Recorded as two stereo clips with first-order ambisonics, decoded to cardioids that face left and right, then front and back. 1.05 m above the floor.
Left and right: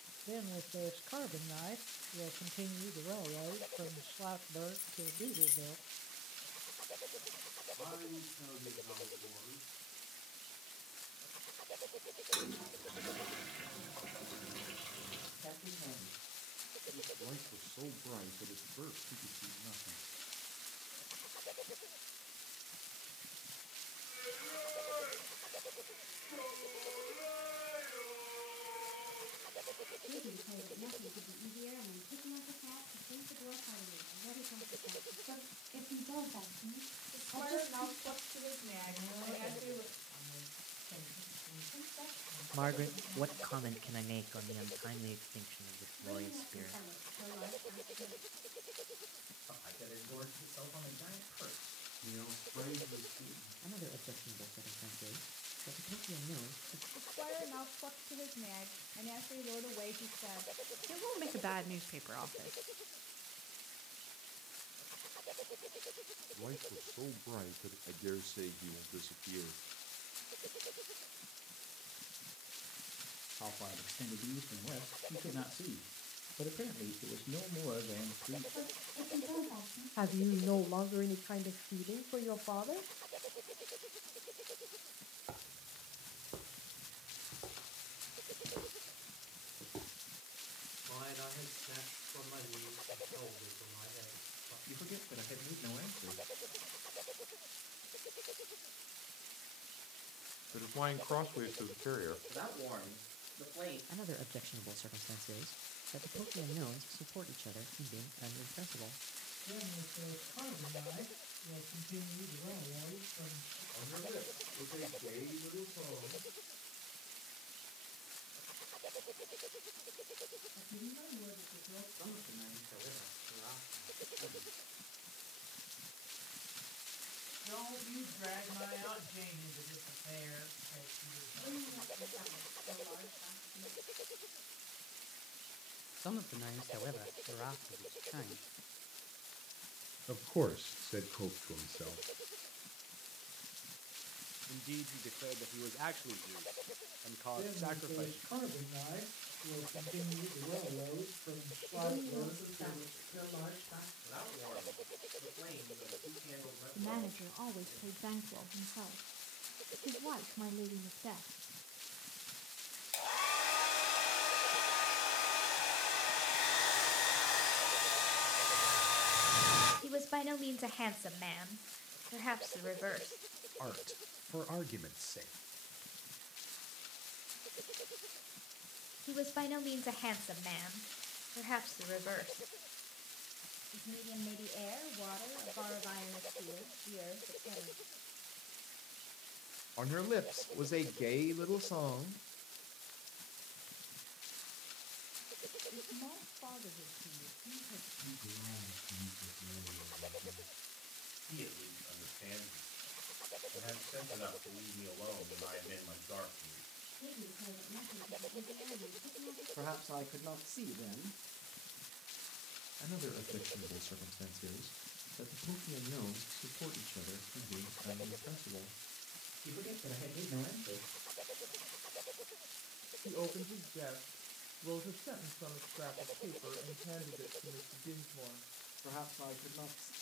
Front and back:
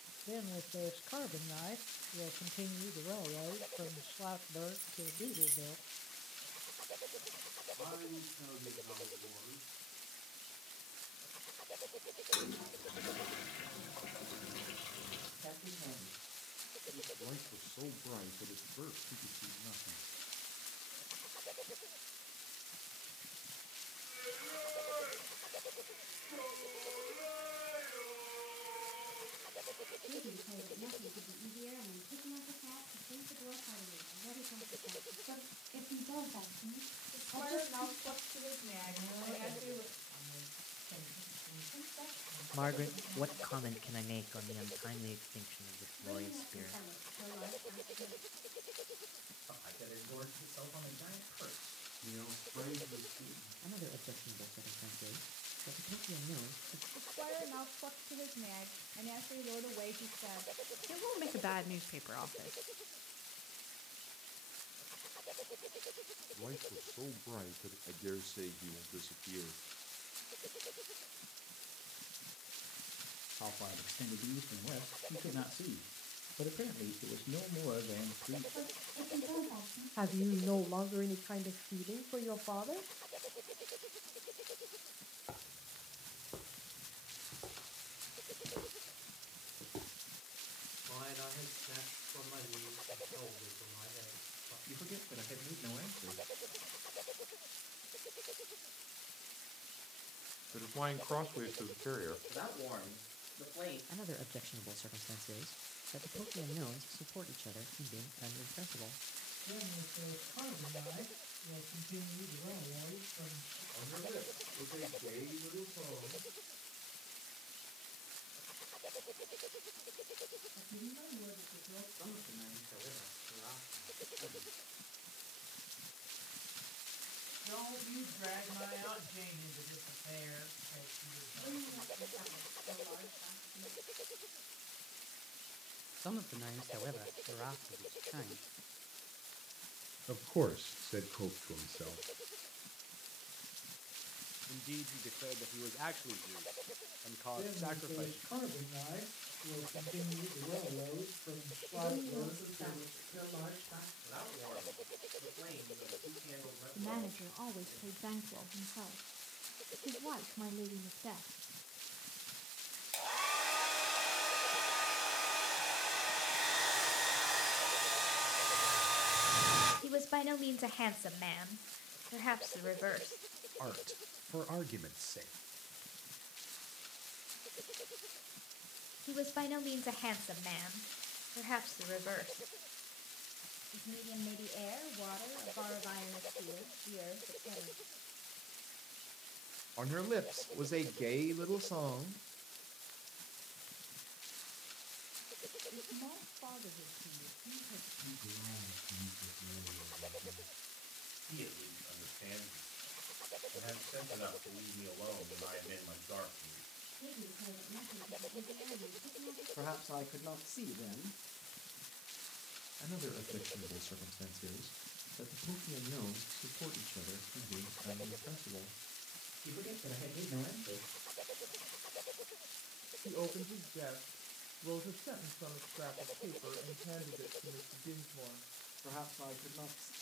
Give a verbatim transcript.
Then with this carbon knife, we'll continue the railroad from Schlattberg to Doodleville. Fine coating Captain Henry. His light was so bright that at first he could see nothing. Judy told that nothing could be easier than picking up the cat to sink the door heartily and let it off the cat. But if he does that, the squire now steps to his nag, and as he was... Margaret, what comment can I make on the untimely extinction of this glorious spirit? Oh, I could have gorged itself on a giant perch. You know, praise the sea. Another objectionable circumstance is that the Tokyo Mill... The squire now clucked to his nag, and as they rode away, he said, "It won't make a bad newspaper office." Light was so bright that I dare say he will disappear. How far it extended east and west, he could not see, but apparently it was no more than three. Have you no longer any kind of feeling for your father? Fine, I had snatched from my knees and shoulders from my head. You forget that I had made no answer. But it's lying crossways to the carrier. Without warning, the plane... Another objectionable circumstance is that the Tokyo Mills support each other in being unimpressible. Then with the carbon knife, we'll continue the railroad from... Under this, with a gay little phone. I can remember that the girl... Some of the men, however, Don't you drag my Aunt Jane into this affair, said Some of the gnomes, however, were afterwards changed. Of course, said Cope to himself. Indeed, he declared that he was actually Jewish and caused then sacrifice. The carbon knife will continue the railroad from Schlattberg to the large without warning. The flame of the two-candle The manager always played bankroll himself. His wife, my Lady Macbeth. He was by no means a handsome man. Perhaps the reverse. Art, for argument's sake. He was by no means a handsome man. Perhaps the reverse. His medium may be air, water, a bar of iron or steel, the earth, et cetera. On her lips was a gay little song. If my father was here, he had to be glad to meet this lady. He at least understands me. And has sense enough to leave me alone when I am in my dark mood. Perhaps I could not see then. Another objectionable circumstance is that the Tokyo Mills support each other in being unimpressible. You forget that I had made no answer. He opened his desk, wrote a sentence on a scrap of paper, and handed it to Mister Dinsmore. Perhaps I could not see.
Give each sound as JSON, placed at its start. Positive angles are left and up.
{"t": 0.3, "sound": "a man speaking", "azimuth_deg": -55, "distance_m": 0.5}
{"t": 4.8, "sound": "keys jangling", "azimuth_deg": 100, "distance_m": 0.7}
{"t": 7.8, "sound": "a man speaking", "azimuth_deg": 175, "distance_m": 3.0}
{"t": 12.3, "sound": "a toilet flushing", "azimuth_deg": -25, "distance_m": 2.0}
{"t": 15.4, "sound": "a woman speaking", "azimuth_deg": 170, "distance_m": 6.0}
{"t": 17.1, "sound": "a man speaking", "azimuth_deg": -40, "distance_m": 1.0}
{"t": 24.1, "sound": "singing", "azimuth_deg": 140, "distance_m": 6.0}
{"t": 30.1, "sound": "a woman speaking", "azimuth_deg": 100, "distance_m": 2.0}
{"t": 35.3, "sound": "a woman speaking", "azimuth_deg": -145, "distance_m": 3.0}
{"t": 37.1, "sound": "a woman speaking", "azimuth_deg": -95, "distance_m": 3.5}
{"t": 38.8, "sound": "a woman speaking", "azimuth_deg": 170, "distance_m": 7.0}
{"t": 42.5, "sound": "a man speaking", "azimuth_deg": -60, "distance_m": 0.7}
{"t": 46.0, "sound": "a woman speaking", "azimuth_deg": -55, "distance_m": 3.5}
{"t": 49.5, "sound": "a man speaking", "azimuth_deg": 175, "distance_m": 5.5}
{"t": 52.0, "sound": "a man speaking", "azimuth_deg": 150, "distance_m": 8.0}
{"t": 53.6, "sound": "a man speaking", "azimuth_deg": -170, "distance_m": 0.8}
{"t": 57.0, "sound": "a woman speaking", "azimuth_deg": 160, "distance_m": 0.8}
{"t": 60.9, "sound": "a woman speaking", "azimuth_deg": -30, "distance_m": 0.7}
{"t": 66.3, "sound": "a man speaking", "azimuth_deg": -85, "distance_m": 0.6}
{"t": 67.9, "sound": "a man speaking", "azimuth_deg": -105, "distance_m": 0.6}
{"t": 73.4, "sound": "a man speaking", "azimuth_deg": 20, "distance_m": 0.9}
{"t": 78.5, "sound": "a woman speaking", "azimuth_deg": 165, "distance_m": 5.5}
{"t": 80.0, "sound": "a woman speaking", "azimuth_deg": 90, "distance_m": 0.7}
{"t": 85.3, "sound": "footsteps", "azimuth_deg": -70, "distance_m": 2.0}
{"t": 90.9, "sound": "a man speaking", "azimuth_deg": -115, "distance_m": 4.5}
{"t": 94.7, "sound": "a man speaking", "azimuth_deg": 105, "distance_m": 1.6}
{"t": 100.5, "sound": "a man speaking", "azimuth_deg": 90, "distance_m": 0.9}
{"t": 102.3, "sound": "a man speaking", "azimuth_deg": -60, "distance_m": 2.5}
{"t": 103.9, "sound": "a man speaking", "azimuth_deg": -105, "distance_m": 0.6}
{"t": 109.5, "sound": "a man speaking", "azimuth_deg": 160, "distance_m": 7.5}
{"t": 113.7, "sound": "a man speaking", "azimuth_deg": 130, "distance_m": 4.5}
{"t": 120.5, "sound": "a woman speaking", "azimuth_deg": 140, "distance_m": 7.5}
{"t": 121.9, "sound": "a man speaking", "azimuth_deg": -110, "distance_m": 2.5}
{"t": 127.4, "sound": "a woman speaking", "azimuth_deg": 170, "distance_m": 9.5}
{"t": 131.3, "sound": "a woman speaking", "azimuth_deg": 150, "distance_m": 8.0}
{"t": 136.0, "sound": "a man speaking", "azimuth_deg": 110, "distance_m": 0.5}
{"t": 140.1, "sound": "a man speaking", "azimuth_deg": -160, "distance_m": 0.6}
{"t": 144.5, "sound": "a man speaking", "azimuth_deg": -95, "distance_m": 0.6}
{"t": 147.3, "sound": "a man speaking", "azimuth_deg": -75, "distance_m": 3.0}
{"t": 151.7, "sound": "a woman speaking", "azimuth_deg": 120, "distance_m": 6.0}
{"t": 154.0, "sound": "a man speaking", "azimuth_deg": 145, "distance_m": 6.0}
{"t": 156.8, "sound": "a woman speaking", "azimuth_deg": -115, "distance_m": 0.6}
{"t": 162.9, "sound": "a hair dryer", "azimuth_deg": 105, "distance_m": 2.0}
{"t": 169.8, "sound": "a woman speaking", "azimuth_deg": 5, "distance_m": 0.8}
{"t": 173.6, "sound": "a man speaking", "azimuth_deg": -175, "distance_m": 0.7}
{"t": 179.1, "sound": "a woman speaking", "azimuth_deg": 50, "distance_m": 1.0}
{"t": 183.7, "sound": "a woman speaking", "azimuth_deg": 30, "distance_m": 0.8}
{"t": 189.8, "sound": "a man speaking", "azimuth_deg": 115, "distance_m": 0.8}
{"t": 195.7, "sound": "a woman speaking", "azimuth_deg": 155, "distance_m": 1.1}
{"t": 198.0, "sound": "a man speaking", "azimuth_deg": 120, "distance_m": 7.0}
{"t": 201.3, "sound": "a man speaking", "azimuth_deg": 165, "distance_m": 6.0}
{"t": 207.0, "sound": "a woman speaking", "azimuth_deg": 170, "distance_m": 7.5}
{"t": 209.6, "sound": "a man speaking", "azimuth_deg": -50, "distance_m": 1.4}
{"t": 212.8, "sound": "a man speaking", "azimuth_deg": 75, "distance_m": 1.3}
{"t": 219.4, "sound": "a man speaking", "azimuth_deg": -135, "distance_m": 4.0}
{"t": 223.1, "sound": "a woman speaking", "azimuth_deg": -145, "distance_m": 0.9}
{"t": 228.8, "sound": "a man speaking", "azimuth_deg": 95, "distance_m": 1.6}